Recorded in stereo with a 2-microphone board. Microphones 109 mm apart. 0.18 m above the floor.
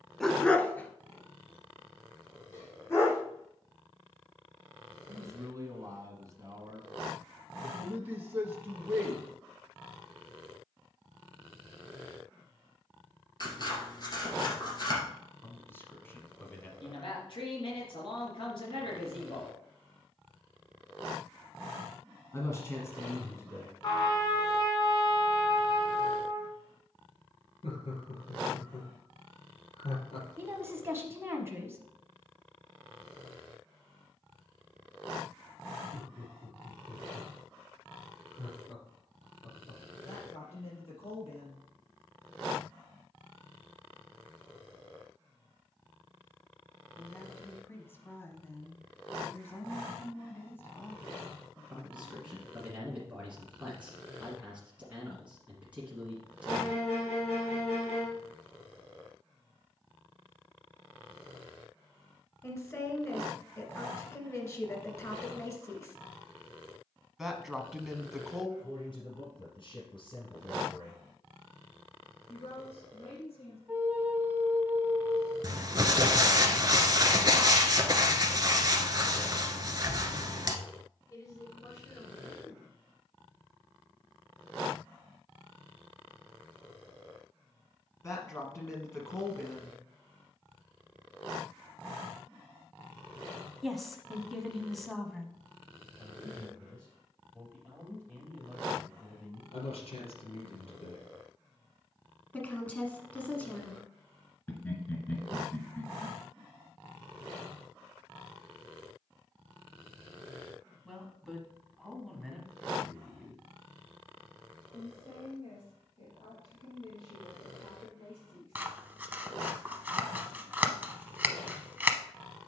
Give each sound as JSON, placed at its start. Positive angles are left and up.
{"t": 0.2, "sound": "a dog barking", "side_deg": 5, "distance_m": 0.5}
{"t": 5.1, "sound": "a man speaking", "side_deg": -30, "distance_m": 1.6}
{"t": 7.6, "sound": "a man speaking", "side_deg": -15, "distance_m": 1.3}
{"t": 13.4, "sound": "scissors", "side_deg": 45, "distance_m": 2.5}
{"t": 15.4, "sound": "a man speaking", "side_deg": 20, "distance_m": 1.3}
{"t": 16.8, "sound": "a man speaking", "side_deg": 50, "distance_m": 3.5}
{"t": 22.3, "sound": "a man speaking", "side_deg": 25, "distance_m": 1.7}
{"t": 23.8, "sound": "a trumpet", "side_deg": 40, "distance_m": 2.0}
{"t": 27.6, "sound": "laughter", "side_deg": 65, "distance_m": 3.5}
{"t": 30.4, "sound": "a woman speaking", "side_deg": -25, "distance_m": 1.0}
{"t": 35.9, "sound": "laughter", "side_deg": 60, "distance_m": 3.5}
{"t": 40.0, "sound": "a man speaking", "side_deg": 65, "distance_m": 4.0}
{"t": 47.0, "sound": "a woman speaking", "side_deg": 20, "distance_m": 1.2}
{"t": 51.7, "sound": "a man speaking", "side_deg": -15, "distance_m": 1.6}
{"t": 56.5, "sound": "a violin", "side_deg": 75, "distance_m": 3.5}
{"t": 62.4, "sound": "a woman speaking", "side_deg": 30, "distance_m": 2.0}
{"t": 67.2, "sound": "a man speaking", "side_deg": -5, "distance_m": 1.1}
{"t": 68.6, "sound": "a man speaking", "side_deg": 50, "distance_m": 4.5}
{"t": 72.3, "sound": "a woman speaking", "side_deg": 75, "distance_m": 4.5}
{"t": 73.7, "sound": "a flute", "side_deg": -20, "distance_m": 0.8}
{"t": 75.4, "sound": "crumpling", "side_deg": -40, "distance_m": 0.9}
{"t": 81.1, "sound": "a woman speaking", "side_deg": 35, "distance_m": 2.5}
{"t": 88.0, "sound": "a man speaking", "side_deg": 30, "distance_m": 1.3}
{"t": 93.6, "sound": "a woman speaking", "side_deg": 0, "distance_m": 1.1}
{"t": 96.0, "sound": "a man speaking", "side_deg": 5, "distance_m": 3.0}
{"t": 99.5, "sound": "a man speaking", "side_deg": 70, "distance_m": 3.5}
{"t": 102.3, "sound": "a woman speaking", "side_deg": 15, "distance_m": 1.5}
{"t": 104.5, "sound": "laughter", "side_deg": 20, "distance_m": 2.0}
{"t": 110.8, "sound": "a man speaking", "side_deg": 0, "distance_m": 1.7}
{"t": 114.7, "sound": "a woman speaking", "side_deg": 60, "distance_m": 3.5}
{"t": 118.5, "sound": "scissors", "side_deg": -15, "distance_m": 0.7}